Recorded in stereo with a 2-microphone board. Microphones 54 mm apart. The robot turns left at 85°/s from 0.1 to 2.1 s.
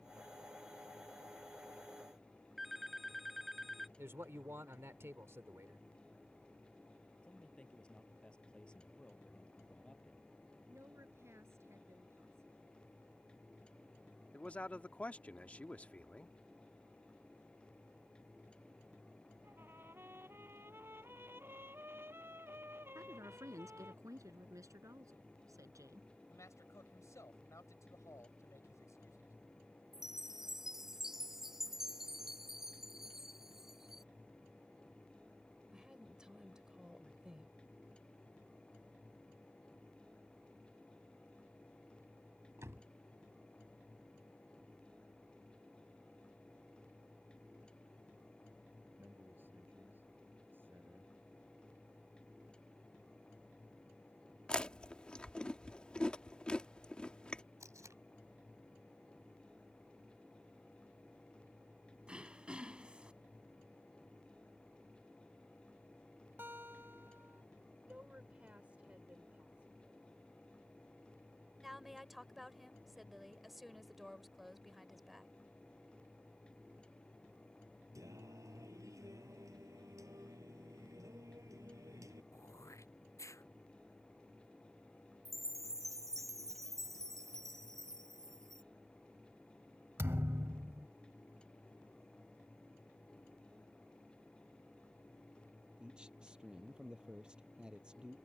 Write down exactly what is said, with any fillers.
There's what you want on that table, said the waiter. Some may think it was not the best place in the world for him to be brought up in. No repast had been possible. It was out of the question, as she was feeling. How did our friends get acquainted with Mister Dalzell? Said Jane. The master cook himself mounted to the hall to make his excuses. Time to call, I think. Now may I talk about him? Said Lily, as soon as the door was closed behind his back. Each string from the first had its loop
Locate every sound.
2.6 s a phone ringing: centre (ahead or behind)
4.0 s a man speaking: 50° right (ahead or behind)
7.2 s a man speaking: 15° left (ahead or behind)
10.7 s a woman speaking: 55° right (ahead or behind)
14.3 s a man speaking: 25° left (ahead or behind)
19.4 s a trumpet: 45° right (ahead or behind)
22.9 s a woman speaking: 80° right
26.3 s a man speaking: 70° left (ahead or behind)
29.9 s a chime: 10° right (ahead or behind)
35.7 s a woman speaking: 15° right (ahead or behind)
42.6 s a door slam: 60° right (ahead or behind)
49.0 s a man speaking: 40° right (ahead or behind)
54.5 s chewing: 20° left (ahead or behind)
57.6 s tape being pulled: 70° right (ahead or behind)
62.1 s throat clearing: 20° right (ahead or behind)
66.4 s a guitar: 40° right (ahead or behind)
67.8 s a woman speaking: 25° right (ahead or behind)
71.6 s a woman speaking: centre (ahead or behind)
78.0 s singing: 75° right (ahead or behind)
82.3 s throat clearing: 65° left (ahead or behind)
85.2 s a chime: 75° right (ahead or behind)
90.0 s a thud: 50° right (ahead or behind)
95.8 s a man speaking: 15° right (ahead or behind)